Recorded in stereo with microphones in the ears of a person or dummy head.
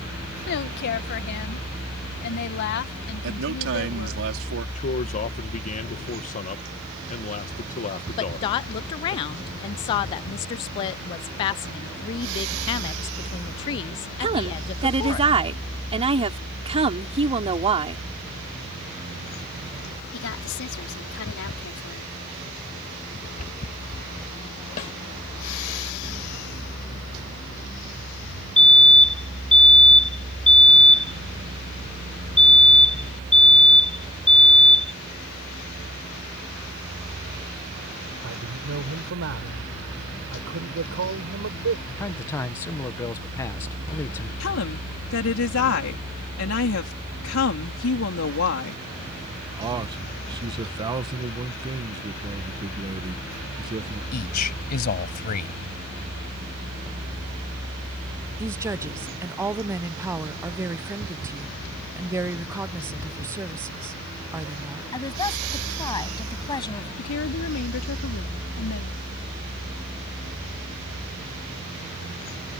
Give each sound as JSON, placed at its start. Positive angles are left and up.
{"t": 0.5, "sound": "a woman speaking", "side_deg": 60}
{"t": 3.2, "sound": "a man speaking", "side_deg": -75}
{"t": 4.8, "sound": "a man speaking", "side_deg": 40}
{"t": 8.2, "sound": "a woman speaking", "side_deg": 25}
{"t": 14.2, "sound": "a woman speaking", "side_deg": -35}
{"t": 20.1, "sound": "a woman speaking", "side_deg": 75}
{"t": 23.2, "sound": "footsteps", "side_deg": 45}
{"t": 24.8, "sound": "a snare drum", "side_deg": 45}
{"t": 28.6, "sound": "a fire alarm", "side_deg": 0}
{"t": 38.2, "sound": "a man speaking", "side_deg": -85}
{"t": 41.9, "sound": "a man speaking", "side_deg": 15}
{"t": 44.4, "sound": "a woman speaking", "side_deg": 75}
{"t": 49.6, "sound": "a man speaking", "side_deg": -25}
{"t": 54.1, "sound": "a man speaking", "side_deg": 50}
{"t": 58.4, "sound": "a woman speaking", "side_deg": -15}
{"t": 64.9, "sound": "a woman speaking", "side_deg": 20}
{"t": 67.0, "sound": "a woman speaking", "side_deg": 85}